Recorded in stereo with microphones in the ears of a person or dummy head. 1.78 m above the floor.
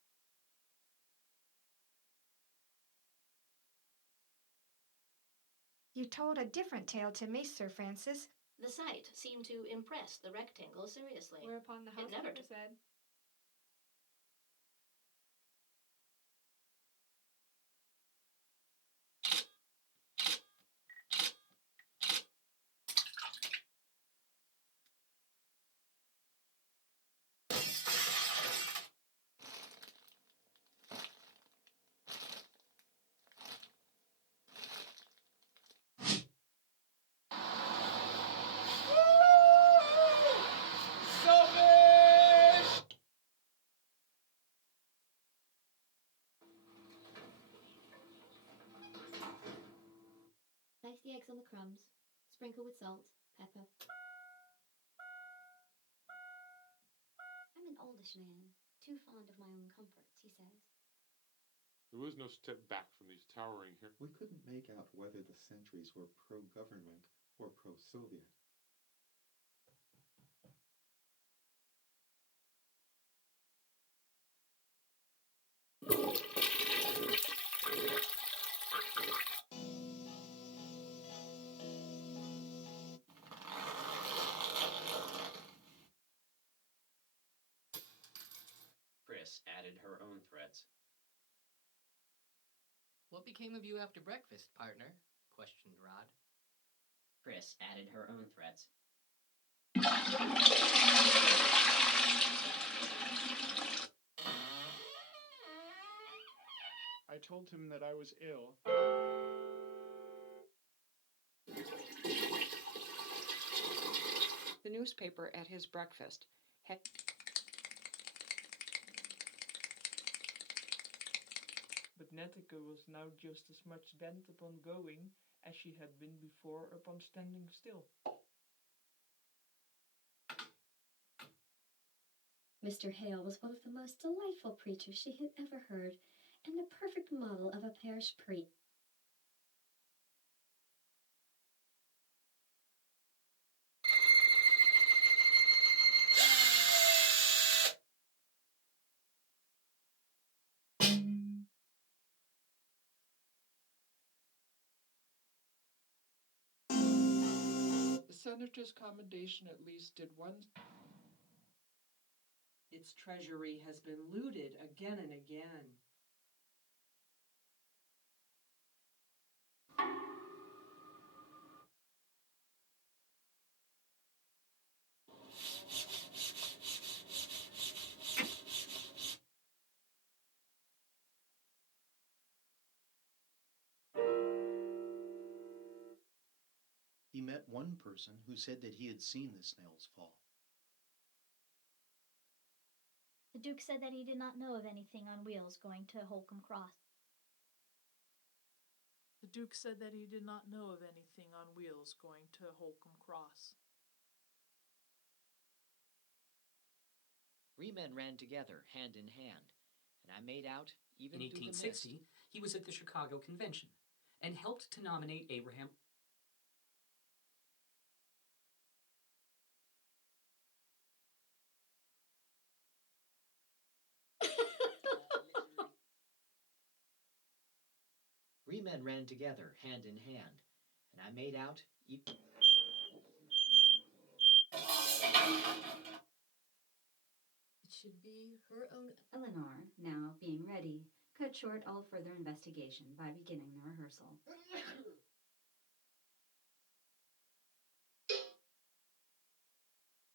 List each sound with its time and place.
6.0 s a woman speaking: 65° right (ahead or behind), 0.8 m
8.6 s a woman speaking: 55° right (ahead or behind), 3 m
11.4 s a woman speaking: 30° right (ahead or behind), 1.1 m
19.2 s a camera shutter: 40° right (ahead or behind), 3.5 m
22.9 s a splash: 65° right (ahead or behind), 2 m
27.5 s breaking glass: 65° right (ahead or behind), 1.9 m
29.4 s crumpling: 15° right (ahead or behind), 0.5 m
36.0 s a whoosh: 65° right (ahead or behind), 1.9 m
37.3 s a shout: 60° right (ahead or behind), 1.0 m
42.9 s tapping: 55° right (ahead or behind), 2 m
46.4 s a sliding door: 20° right (ahead or behind), 1.1 m
50.8 s a woman speaking: 25° right (ahead or behind), 2.0 m
53.8 s a chime: 25° right (ahead or behind), 1.2 m
57.5 s a woman speaking: 50° right (ahead or behind), 3 m
61.9 s a man speaking: 20° right (ahead or behind), 0.6 m
64.0 s a man speaking: 50° right (ahead or behind), 1.1 m
69.7 s knocking: 45° right (ahead or behind), 3 m
75.8 s a toilet flushing: 5° left (ahead or behind), 0.6 m
79.5 s a piano: 35° left (ahead or behind), 0.5 m
83.1 s a zipper: 20° right (ahead or behind), 1.7 m
87.7 s a dropped coin: 45° right (ahead or behind), 3.5 m
89.1 s a man speaking: 60° right (ahead or behind), 2.5 m
93.1 s a man speaking: 65° right (ahead or behind), 0.9 m
97.2 s a man speaking: 90° right, 1.2 m
99.8 s a toilet flushing: 5° left (ahead or behind), 0.6 m
104.2 s a cupboard door: 45° right (ahead or behind), 3 m
107.1 s a man speaking: 40° right (ahead or behind), 0.6 m
108.7 s a piano: 65° right (ahead or behind), 3.5 m
111.5 s a toilet flushing: 60° right (ahead or behind), 3 m
114.6 s a woman speaking: 20° right (ahead or behind), 0.6 m
116.8 s a finger snap: 50° left (ahead or behind), 0.6 m
122.0 s a woman speaking: 10° right (ahead or behind), 0.9 m
128.1 s a pop: 50° right (ahead or behind), 3.5 m
130.3 s a cupboard door: centre (ahead or behind), 1.2 m
132.6 s a woman speaking: 35° right (ahead or behind), 2 m
143.8 s a violin: 30° right (ahead or behind), 0.8 m
146.1 s a drill: 60° right (ahead or behind), 0.6 m
150.8 s a snare drum: 45° right (ahead or behind), 1.4 m
156.7 s a piano: 45° left (ahead or behind), 0.7 m
158.1 s a woman speaking: 40° right (ahead or behind), 1.1 m
160.6 s an explosion: 45° right (ahead or behind), 1.7 m
162.7 s a woman speaking: 40° right (ahead or behind), 3 m
169.7 s knocking: 65° right (ahead or behind), 2.0 m
175.1 s a whoosh: 25° right (ahead or behind), 3 m
178.2 s hammering: 45° right (ahead or behind), 1.4 m
183.9 s a piano: 55° right (ahead or behind), 1.8 m
187.1 s a man speaking: 70° right (ahead or behind), 0.8 m
193.3 s a woman speaking: 40° right (ahead or behind), 0.8 m
199.2 s a woman speaking: 70° left (ahead or behind), 0.5 m
207.6 s a man speaking: 60° right (ahead or behind), 0.6 m
211.1 s a man speaking: 65° left (ahead or behind), 0.9 m
224.2 s a giggle: 35° left (ahead or behind), 0.7 m
228.5 s a man speaking: 70° right (ahead or behind), 1.3 m
232.1 s a fire alarm: 35° right (ahead or behind), 1.3 m
234.5 s dishes clattering: 40° right (ahead or behind), 2.5 m
237.6 s a woman speaking: 65° left (ahead or behind), 1.0 m
239.1 s a woman speaking: 80° right, 2 m
244.3 s a sneeze: 75° right (ahead or behind), 2.5 m
248.1 s a cowbell: 55° right (ahead or behind), 3 m